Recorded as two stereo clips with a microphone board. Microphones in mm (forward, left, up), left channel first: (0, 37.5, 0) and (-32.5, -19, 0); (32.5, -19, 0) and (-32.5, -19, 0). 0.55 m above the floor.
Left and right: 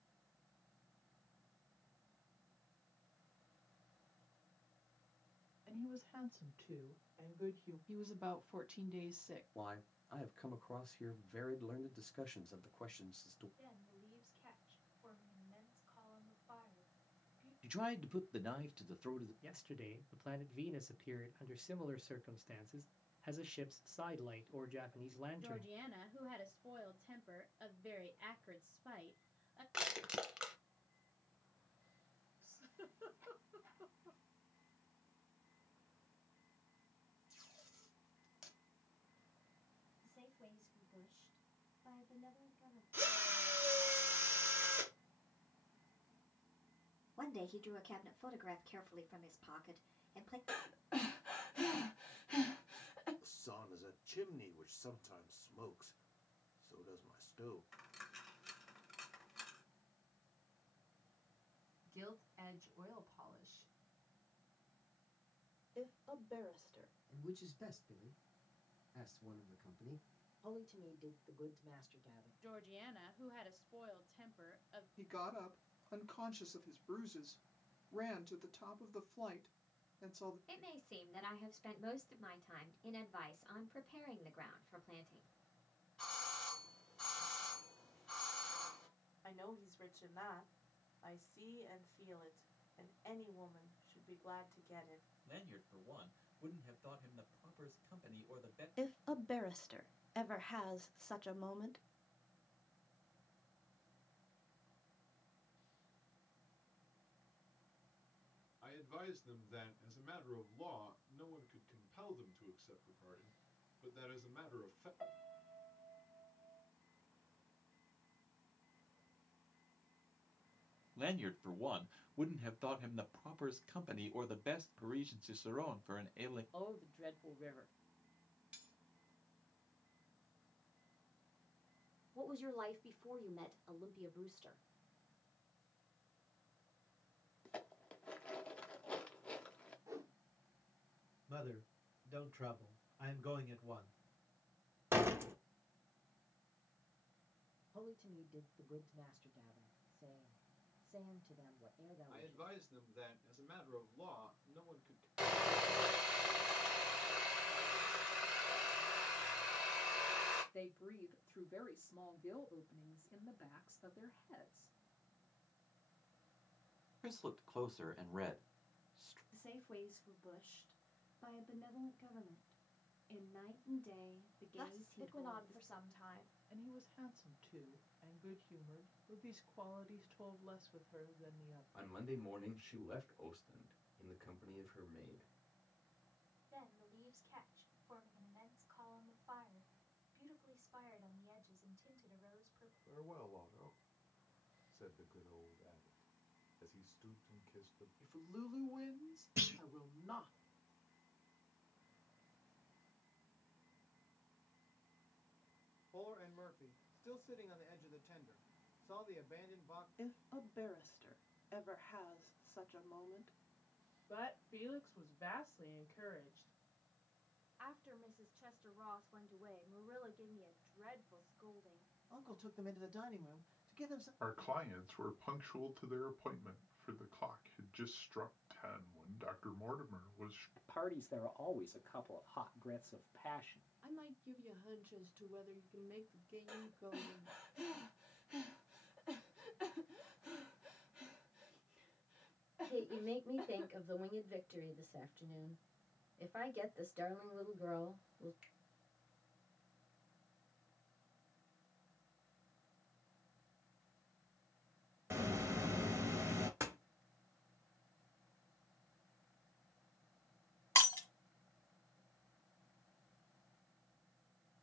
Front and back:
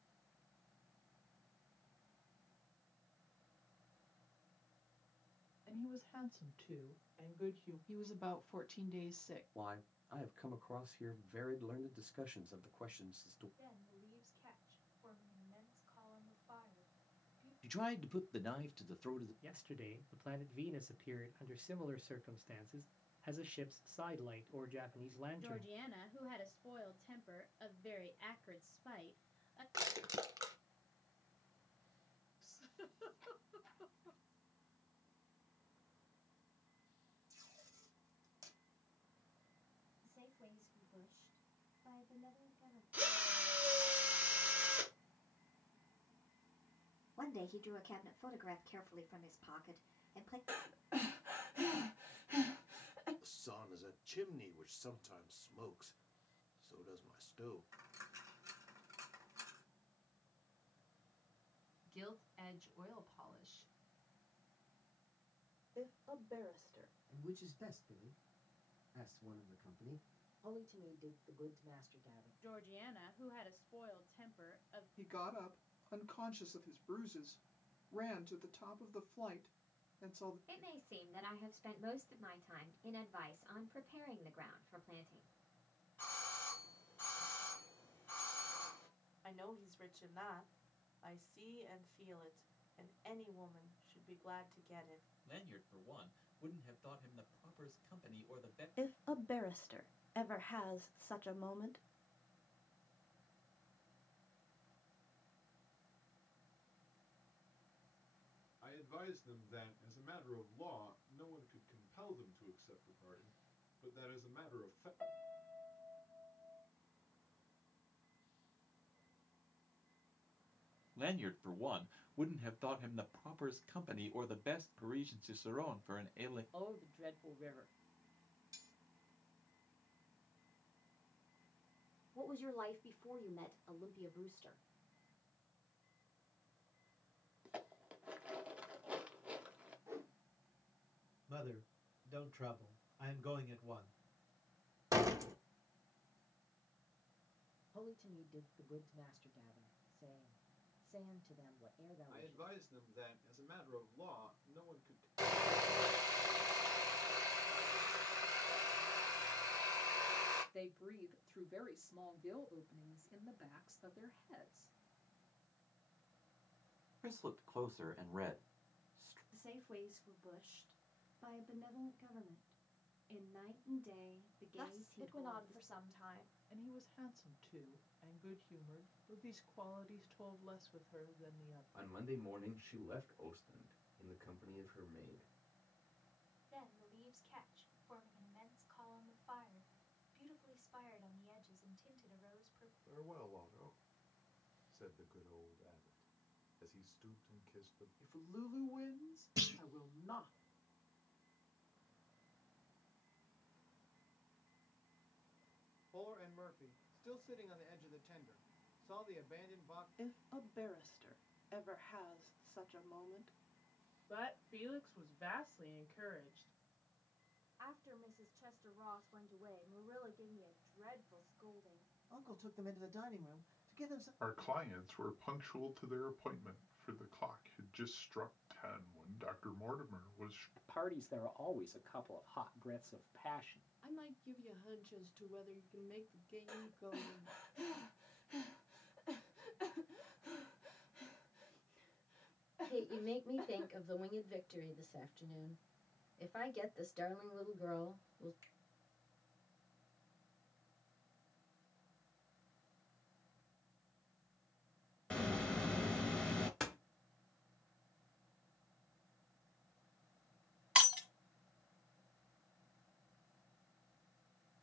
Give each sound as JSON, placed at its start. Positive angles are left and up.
{"t": 5.7, "sound": "a woman speaking", "azimuth_deg": -45, "distance_m": 1.5}
{"t": 7.9, "sound": "a woman speaking", "azimuth_deg": -65, "distance_m": 1.0}
{"t": 9.6, "sound": "a man speaking", "azimuth_deg": 130, "distance_m": 0.8}
{"t": 13.6, "sound": "a woman speaking", "azimuth_deg": 160, "distance_m": 2.0}
{"t": 17.6, "sound": "a man speaking", "azimuth_deg": -70, "distance_m": 0.7}
{"t": 19.4, "sound": "a man speaking", "azimuth_deg": -175, "distance_m": 0.6}
{"t": 25.4, "sound": "a woman speaking", "azimuth_deg": -70, "distance_m": 0.7}
{"t": 29.7, "sound": "crushing", "azimuth_deg": 165, "distance_m": 0.6}
{"t": 32.4, "sound": "a giggle", "azimuth_deg": -95, "distance_m": 0.8}
{"t": 37.3, "sound": "tape being pulled", "azimuth_deg": 160, "distance_m": 1.8}
{"t": 40.0, "sound": "a woman speaking", "azimuth_deg": 140, "distance_m": 1.8}
{"t": 42.9, "sound": "a drill", "azimuth_deg": -130, "distance_m": 0.6}
{"t": 47.2, "sound": "a woman speaking", "azimuth_deg": -15, "distance_m": 1.1}
{"t": 50.5, "sound": "breathing", "azimuth_deg": 130, "distance_m": 1.2}
{"t": 53.2, "sound": "a man speaking", "azimuth_deg": 90, "distance_m": 0.9}
{"t": 57.7, "sound": "a dropped coin", "azimuth_deg": 150, "distance_m": 0.8}
{"t": 61.9, "sound": "a woman speaking", "azimuth_deg": -100, "distance_m": 1.9}
{"t": 65.8, "sound": "a woman speaking", "azimuth_deg": 160, "distance_m": 1.8}
{"t": 67.1, "sound": "a man speaking", "azimuth_deg": 145, "distance_m": 1.9}
{"t": 70.4, "sound": "a man speaking", "azimuth_deg": 150, "distance_m": 1.4}
{"t": 72.4, "sound": "a woman speaking", "azimuth_deg": -35, "distance_m": 0.8}
{"t": 75.0, "sound": "a woman speaking", "azimuth_deg": -15, "distance_m": 1.1}
{"t": 80.5, "sound": "a woman speaking", "azimuth_deg": 140, "distance_m": 1.2}
{"t": 86.0, "sound": "a doorbell", "azimuth_deg": -10, "distance_m": 1.9}
{"t": 89.2, "sound": "a woman speaking", "azimuth_deg": 85, "distance_m": 1.3}
{"t": 95.2, "sound": "a man speaking", "azimuth_deg": -75, "distance_m": 1.3}
{"t": 98.8, "sound": "a woman speaking", "azimuth_deg": -10, "distance_m": 0.7}
{"t": 108.6, "sound": "a man speaking", "azimuth_deg": -30, "distance_m": 1.8}
{"t": 115.0, "sound": "a piano", "azimuth_deg": -50, "distance_m": 0.9}
{"t": 121.0, "sound": "a man speaking", "azimuth_deg": -165, "distance_m": 0.6}
{"t": 126.5, "sound": "a man speaking", "azimuth_deg": 125, "distance_m": 0.6}
{"t": 128.5, "sound": "cutlery clinking", "azimuth_deg": 170, "distance_m": 1.0}
{"t": 132.2, "sound": "a woman speaking", "azimuth_deg": -45, "distance_m": 1.3}
{"t": 137.4, "sound": "dishes clattering", "azimuth_deg": 120, "distance_m": 0.6}
{"t": 139.9, "sound": "a whoosh", "azimuth_deg": -140, "distance_m": 0.6}
{"t": 141.3, "sound": "a man speaking", "azimuth_deg": -160, "distance_m": 1.6}
{"t": 144.9, "sound": "a door slam", "azimuth_deg": -165, "distance_m": 0.7}
{"t": 147.7, "sound": "a man speaking", "azimuth_deg": -80, "distance_m": 0.9}
{"t": 152.1, "sound": "a man speaking", "azimuth_deg": 170, "distance_m": 2.0}
{"t": 155.2, "sound": "sawing", "azimuth_deg": 165, "distance_m": 1.7}
{"t": 160.5, "sound": "a woman speaking", "azimuth_deg": 95, "distance_m": 0.8}
{"t": 167.0, "sound": "a man speaking", "azimuth_deg": 160, "distance_m": 0.9}
{"t": 169.3, "sound": "a woman speaking", "azimuth_deg": 120, "distance_m": 1.1}
{"t": 174.6, "sound": "a woman speaking", "azimuth_deg": 110, "distance_m": 0.9}
{"t": 176.5, "sound": "a woman speaking", "azimuth_deg": -80, "distance_m": 1.1}
{"t": 181.7, "sound": "a man speaking", "azimuth_deg": 155, "distance_m": 2.0}
{"t": 186.5, "sound": "a woman speaking", "azimuth_deg": -95, "distance_m": 1.9}
{"t": 192.9, "sound": "a man speaking", "azimuth_deg": 90, "distance_m": 1.9}
{"t": 198.0, "sound": "a woman speaking", "azimuth_deg": -35, "distance_m": 1.4}
{"t": 199.4, "sound": "a clunk", "azimuth_deg": -165, "distance_m": 1.2}
{"t": 205.9, "sound": "a man speaking", "azimuth_deg": 65, "distance_m": 1.1}
{"t": 210.0, "sound": "a woman speaking", "azimuth_deg": 55, "distance_m": 0.8}
{"t": 214.1, "sound": "a woman speaking", "azimuth_deg": 60, "distance_m": 1.1}
{"t": 217.6, "sound": "a woman speaking", "azimuth_deg": 170, "distance_m": 1.0}
{"t": 222.1, "sound": "a man speaking", "azimuth_deg": 170, "distance_m": 1.1}
{"t": 224.2, "sound": "a man speaking", "azimuth_deg": -120, "distance_m": 1.1}
{"t": 230.6, "sound": "a man speaking", "azimuth_deg": 55, "distance_m": 0.7}
{"t": 233.8, "sound": "a woman speaking", "azimuth_deg": -65, "distance_m": 1.0}
{"t": 236.5, "sound": "breathing", "azimuth_deg": -55, "distance_m": 1.4}
{"t": 242.7, "sound": "a woman speaking", "azimuth_deg": -75, "distance_m": 1.4}
{"t": 248.4, "sound": "a finger snap", "azimuth_deg": 170, "distance_m": 1.8}
{"t": 255.1, "sound": "a bird", "azimuth_deg": -75, "distance_m": 1.3}
{"t": 256.6, "sound": "a door slam", "azimuth_deg": -85, "distance_m": 1.3}
{"t": 260.8, "sound": "breaking glass", "azimuth_deg": 105, "distance_m": 1.3}